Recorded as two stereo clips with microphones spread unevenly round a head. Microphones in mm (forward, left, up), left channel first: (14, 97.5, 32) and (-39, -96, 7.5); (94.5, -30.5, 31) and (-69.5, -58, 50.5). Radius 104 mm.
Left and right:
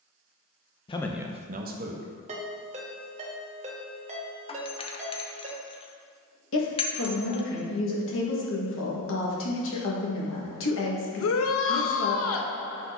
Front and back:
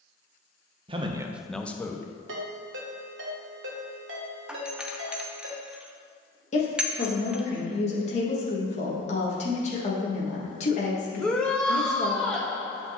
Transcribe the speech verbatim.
Kamenev now spoke. If possible, cream using a tablespoonful of two-inch of vanilla, two eggs, and mix well.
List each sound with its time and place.
0.9 s a man speaking: 135° left, 0.6 m; by 2.0 s 65° right, 1.3 m
2.3 s a ringtone: 165° right, 1.4 m
4.5 s a doorbell: 95° left, 0.7 m
6.5 s a woman speaking: 50° left, 1.6 m
11.2 s a shout: 95° left, 0.9 m